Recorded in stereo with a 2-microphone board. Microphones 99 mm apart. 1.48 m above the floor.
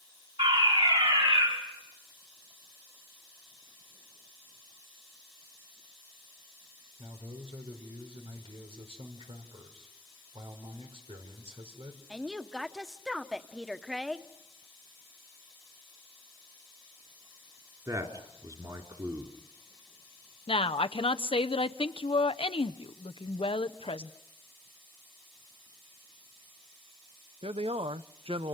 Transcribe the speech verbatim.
Now those are the views and ideas of some trappers, while my experience has led... And you've got to stop it, Peter Craig. That was my clue. Now, I cannot say that I think you are, any of you, looking well at present. There they are, General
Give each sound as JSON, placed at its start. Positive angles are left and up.
{"t": 0.4, "sound": "a fire alarm", "side_deg": -65, "distance_m": 5.5}
{"t": 7.0, "sound": "a man speaking", "side_deg": -75, "distance_m": 4.0}
{"t": 12.1, "sound": "a woman speaking", "side_deg": 0, "distance_m": 1.1}
{"t": 17.9, "sound": "a man speaking", "side_deg": -35, "distance_m": 3.5}
{"t": 20.5, "sound": "a woman speaking", "side_deg": 70, "distance_m": 0.8}
{"t": 27.4, "sound": "a man speaking", "side_deg": -70, "distance_m": 0.7}